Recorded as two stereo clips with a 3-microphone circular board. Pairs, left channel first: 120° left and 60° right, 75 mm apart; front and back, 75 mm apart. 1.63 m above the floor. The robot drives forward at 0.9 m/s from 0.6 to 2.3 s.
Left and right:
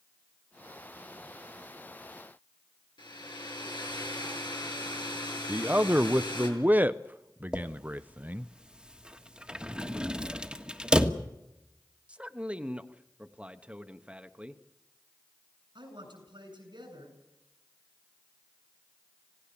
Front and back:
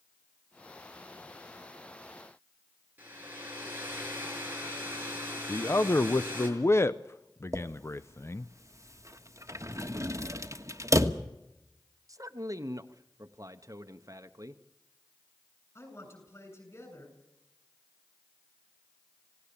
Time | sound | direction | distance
3.0 | a hair dryer | 115° left | 6 m
5.5 | a man speaking | 10° right | 0.6 m
7.5 | a drawer | 135° right | 1.4 m
12.1 | a man speaking | 135° right | 1.1 m
15.8 | a man speaking | 50° right | 8 m